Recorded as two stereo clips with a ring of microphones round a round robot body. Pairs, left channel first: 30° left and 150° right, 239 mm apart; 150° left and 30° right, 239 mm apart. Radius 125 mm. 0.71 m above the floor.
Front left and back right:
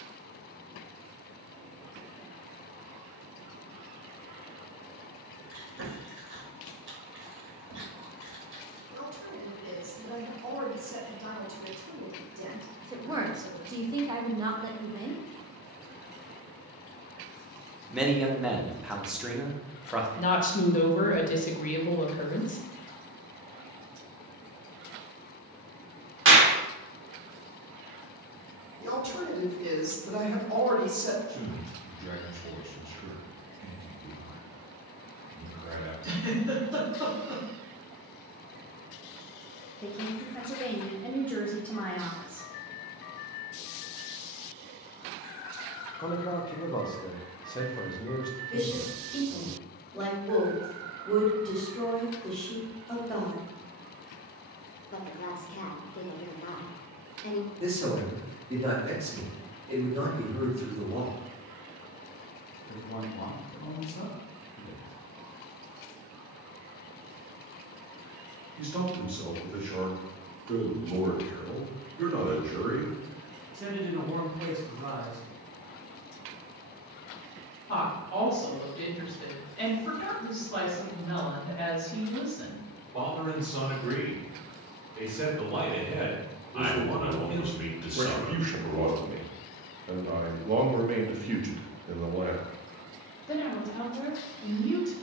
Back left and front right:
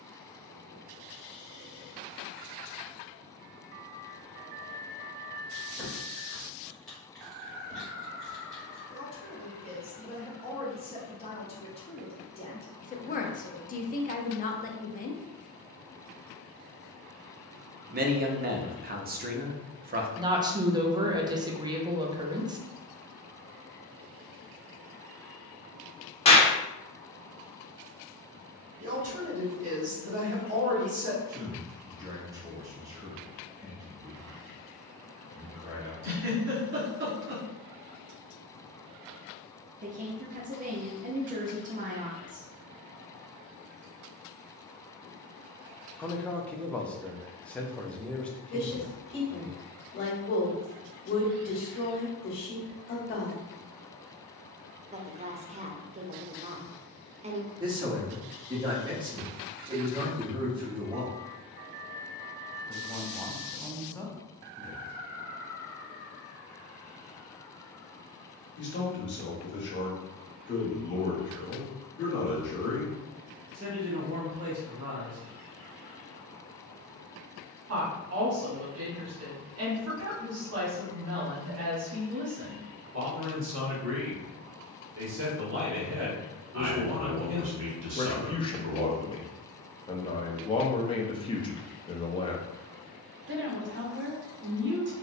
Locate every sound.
5.5 s chewing: 125° right, 1.2 m
8.9 s a woman speaking: 150° right, 0.9 m
12.8 s a woman speaking: 150° left, 0.6 m
17.9 s a man speaking: 65° right, 0.6 m
20.2 s a woman speaking: 30° left, 0.6 m
26.2 s a clap: 150° right, 1.0 m
28.8 s a woman speaking: 90° right, 1.8 m
31.3 s a man speaking: 90° right, 0.7 m
36.0 s a giggle: 75° right, 1.6 m
39.8 s a woman speaking: 50° right, 0.6 m
46.0 s a man speaking: 75° left, 0.5 m
48.5 s a woman speaking: 115° left, 1.4 m
54.9 s a woman speaking: 10° left, 0.6 m
57.6 s a man speaking: 95° right, 1.2 m
62.7 s a man speaking: 70° left, 0.8 m
68.6 s a man speaking: 130° left, 1.5 m
73.5 s a man speaking: 95° right, 1.9 m
77.7 s a woman speaking: 40° right, 1.5 m
82.9 s a man speaking: 65° right, 1.8 m
86.5 s a man speaking: 65° right, 1.6 m
88.0 s a man speaking: 165° right, 0.6 m
93.3 s a woman speaking: 40° right, 0.8 m